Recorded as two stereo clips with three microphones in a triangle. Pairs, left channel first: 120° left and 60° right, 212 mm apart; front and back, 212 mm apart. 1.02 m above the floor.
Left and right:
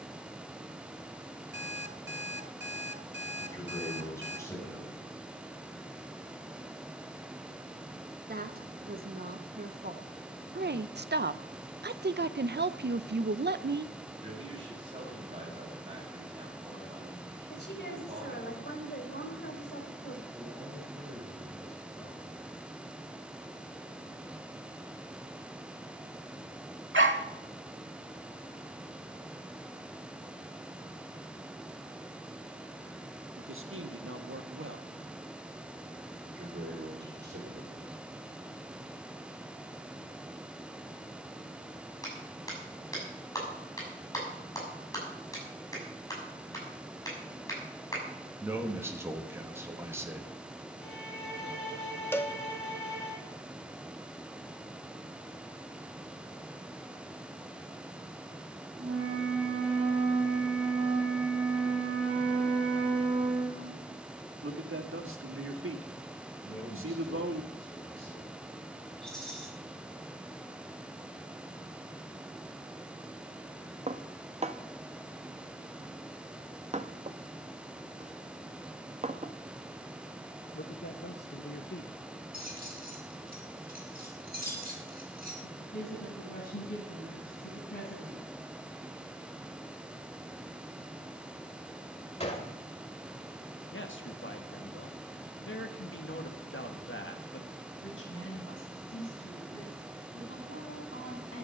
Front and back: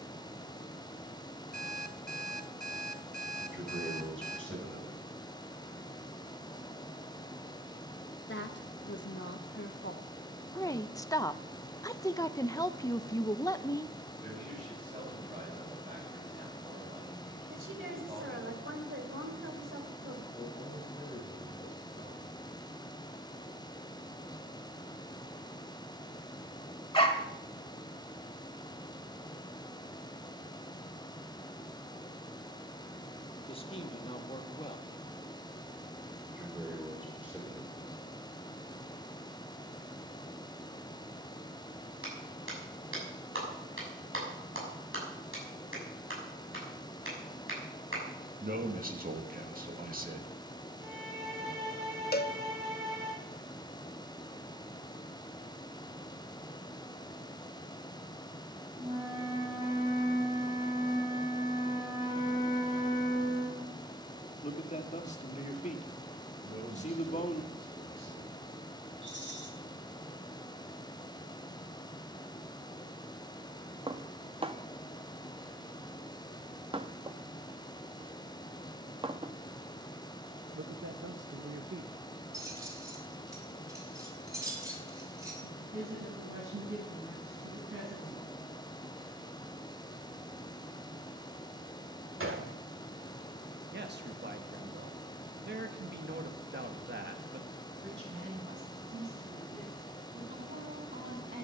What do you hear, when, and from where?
1.5 s an alarm clock: 40° right, 1.9 m
3.4 s a man speaking: 165° right, 6 m
8.3 s a woman speaking: 20° right, 1.3 m
10.6 s a woman speaking: 70° right, 0.6 m
14.2 s a man speaking: 125° right, 7.5 m
17.5 s a woman speaking: 160° left, 3.5 m
20.3 s a man speaking: 150° right, 8 m
26.9 s a dog barking: 60° right, 1.3 m
33.4 s a man speaking: 60° right, 1.4 m
36.2 s a man speaking: 95° right, 4 m
42.0 s a clap: 165° right, 6.5 m
48.4 s a man speaking: 140° right, 1.9 m
50.8 s a violin: 155° left, 6.5 m
52.1 s a cowbell: 40° left, 0.7 m
58.8 s a flute: 125° right, 6.5 m
64.4 s a man speaking: 55° right, 1.7 m
66.4 s a man speaking: 165° right, 8.5 m
69.0 s a rattle: 150° right, 4.5 m
73.9 s dishes clattering: 120° right, 0.7 m
80.5 s a man speaking: 160° left, 0.8 m
82.3 s keys jangling: 105° right, 5 m
85.4 s a woman speaking: 170° left, 8 m
92.2 s a gunshot: straight behind, 1.8 m
93.7 s a man speaking: 145° left, 1.4 m
97.8 s a woman speaking: 145° left, 8 m